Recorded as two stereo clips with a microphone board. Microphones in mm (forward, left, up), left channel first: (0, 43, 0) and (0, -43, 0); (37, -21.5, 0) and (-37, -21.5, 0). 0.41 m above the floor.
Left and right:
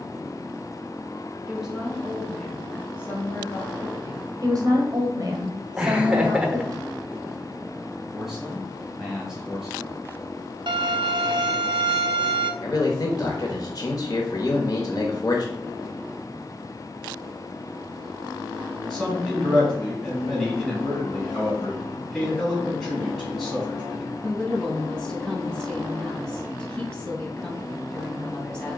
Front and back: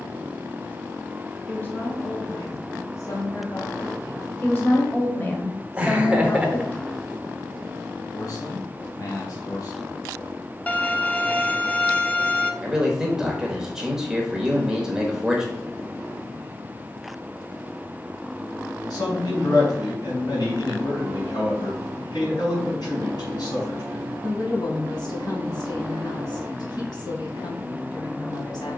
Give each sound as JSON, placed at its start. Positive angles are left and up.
{"t": 1.5, "sound": "a woman speaking", "azimuth_deg": -30, "distance_m": 1.1}
{"t": 4.4, "sound": "a woman speaking", "azimuth_deg": -55, "distance_m": 1.5}
{"t": 5.8, "sound": "laughter", "azimuth_deg": -145, "distance_m": 1.0}
{"t": 8.1, "sound": "a man speaking", "azimuth_deg": -5, "distance_m": 1.6}
{"t": 10.7, "sound": "a violin", "azimuth_deg": -70, "distance_m": 0.7}
{"t": 12.6, "sound": "a man speaking", "azimuth_deg": 100, "distance_m": 1.1}
{"t": 18.9, "sound": "a man speaking", "azimuth_deg": -5, "distance_m": 3.5}
{"t": 24.2, "sound": "a woman speaking", "azimuth_deg": 10, "distance_m": 2.5}